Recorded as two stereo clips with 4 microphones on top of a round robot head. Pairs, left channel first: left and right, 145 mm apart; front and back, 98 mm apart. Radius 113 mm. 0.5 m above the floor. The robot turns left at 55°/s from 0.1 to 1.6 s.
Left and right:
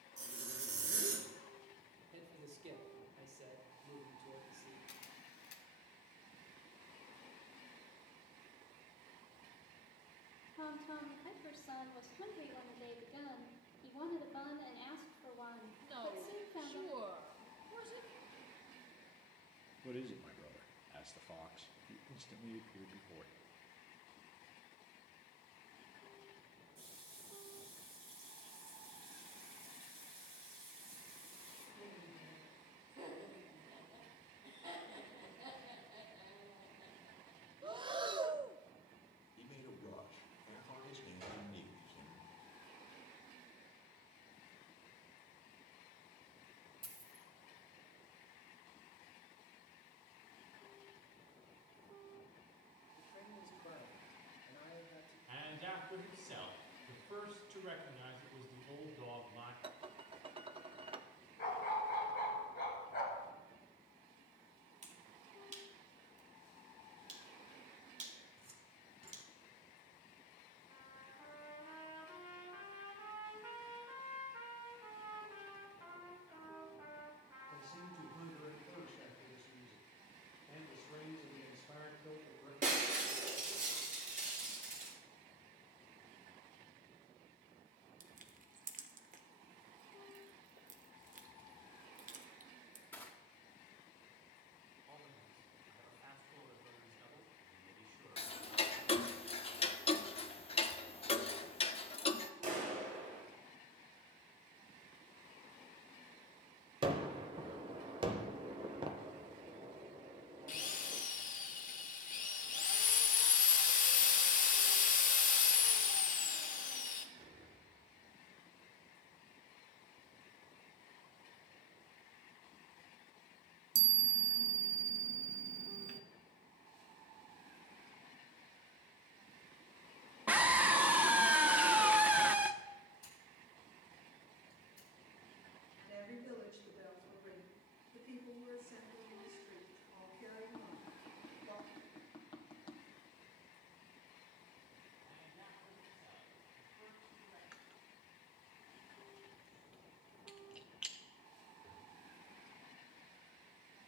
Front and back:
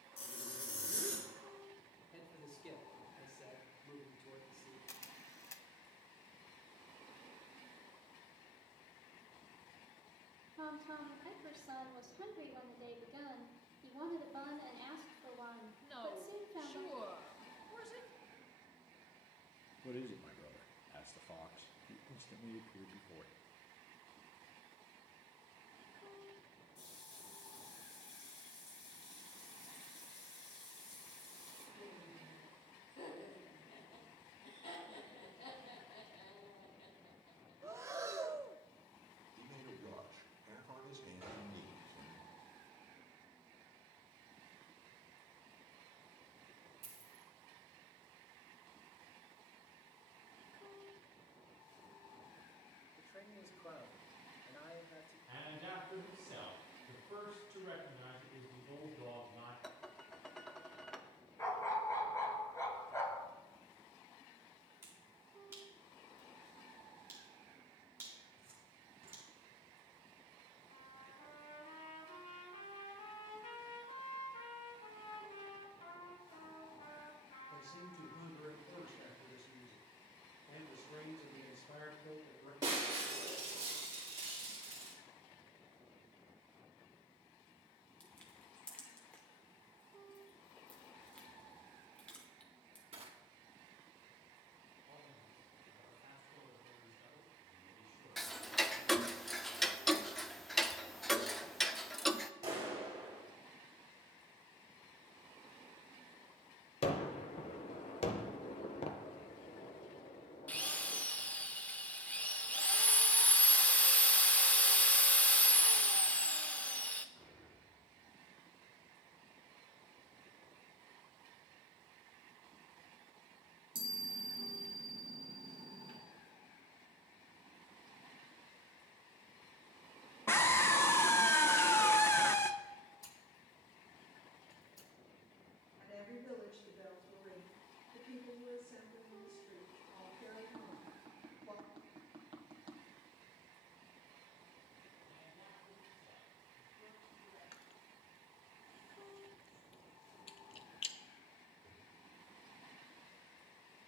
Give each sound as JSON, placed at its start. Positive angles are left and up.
{"t": 0.2, "sound": "a zipper", "azimuth_deg": -20, "distance_m": 1.8}
{"t": 2.1, "sound": "a man speaking", "azimuth_deg": -80, "distance_m": 1.9}
{"t": 4.9, "sound": "a camera shutter", "azimuth_deg": 60, "distance_m": 0.6}
{"t": 10.6, "sound": "a woman speaking", "azimuth_deg": 140, "distance_m": 1.9}
{"t": 15.8, "sound": "a woman speaking", "azimuth_deg": -85, "distance_m": 1.0}
{"t": 19.8, "sound": "a man speaking", "azimuth_deg": -10, "distance_m": 0.7}
{"t": 26.8, "sound": "a running tap", "azimuth_deg": -30, "distance_m": 4.0}
{"t": 31.8, "sound": "laughter", "azimuth_deg": -25, "distance_m": 4.0}
{"t": 37.6, "sound": "breathing", "azimuth_deg": -130, "distance_m": 0.6}
{"t": 39.4, "sound": "a man speaking", "azimuth_deg": 135, "distance_m": 1.9}
{"t": 41.2, "sound": "a gunshot", "azimuth_deg": -105, "distance_m": 6.0}
{"t": 46.8, "sound": "a dropped coin", "azimuth_deg": -145, "distance_m": 3.0}
{"t": 53.0, "sound": "a man speaking", "azimuth_deg": 60, "distance_m": 2.0}
{"t": 55.3, "sound": "a man speaking", "azimuth_deg": -120, "distance_m": 4.0}
{"t": 59.6, "sound": "dishes clattering", "azimuth_deg": -80, "distance_m": 0.7}
{"t": 61.4, "sound": "a dog barking", "azimuth_deg": 60, "distance_m": 2.5}
{"t": 64.8, "sound": "a finger snap", "azimuth_deg": -115, "distance_m": 2.0}
{"t": 68.4, "sound": "a cupboard door", "azimuth_deg": -135, "distance_m": 2.0}
{"t": 70.7, "sound": "a trumpet", "azimuth_deg": -15, "distance_m": 3.5}
{"t": 77.5, "sound": "a man speaking", "azimuth_deg": 5, "distance_m": 3.5}
{"t": 82.6, "sound": "breaking glass", "azimuth_deg": -120, "distance_m": 6.0}
{"t": 88.0, "sound": "crushing", "azimuth_deg": -75, "distance_m": 1.1}
{"t": 92.9, "sound": "crushing", "azimuth_deg": 170, "distance_m": 2.0}
{"t": 94.9, "sound": "a man speaking", "azimuth_deg": -150, "distance_m": 4.5}
{"t": 98.2, "sound": "ticking", "azimuth_deg": 85, "distance_m": 0.8}
{"t": 102.4, "sound": "a clap", "azimuth_deg": -120, "distance_m": 3.0}
{"t": 106.8, "sound": "a gunshot", "azimuth_deg": -30, "distance_m": 0.7}
{"t": 110.5, "sound": "a drill", "azimuth_deg": 75, "distance_m": 0.9}
{"t": 117.2, "sound": "an explosion", "azimuth_deg": -70, "distance_m": 1.8}
{"t": 123.8, "sound": "a chime", "azimuth_deg": -120, "distance_m": 0.8}
{"t": 130.3, "sound": "a scream", "azimuth_deg": -25, "distance_m": 0.8}
{"t": 133.0, "sound": "scissors", "azimuth_deg": 50, "distance_m": 6.0}
{"t": 135.8, "sound": "a woman speaking", "azimuth_deg": -85, "distance_m": 5.0}
{"t": 140.5, "sound": "tapping", "azimuth_deg": 145, "distance_m": 1.4}
{"t": 145.0, "sound": "a man speaking", "azimuth_deg": -155, "distance_m": 5.0}
{"t": 147.5, "sound": "chewing", "azimuth_deg": -5, "distance_m": 0.6}
{"t": 151.6, "sound": "a drawer", "azimuth_deg": -145, "distance_m": 5.5}